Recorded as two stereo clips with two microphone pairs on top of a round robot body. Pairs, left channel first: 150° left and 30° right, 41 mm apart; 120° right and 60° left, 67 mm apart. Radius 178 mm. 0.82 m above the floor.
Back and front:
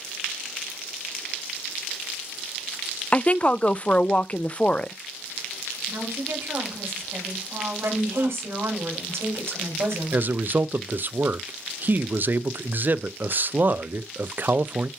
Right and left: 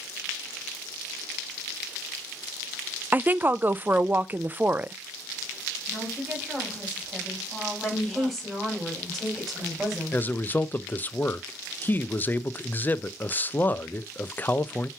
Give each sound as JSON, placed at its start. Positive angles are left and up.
{"t": 3.1, "sound": "a woman speaking", "azimuth_deg": 100, "distance_m": 0.5}
{"t": 5.9, "sound": "a woman speaking", "azimuth_deg": -10, "distance_m": 5.5}
{"t": 7.8, "sound": "a woman speaking", "azimuth_deg": -30, "distance_m": 4.5}
{"t": 10.1, "sound": "a man speaking", "azimuth_deg": -65, "distance_m": 0.6}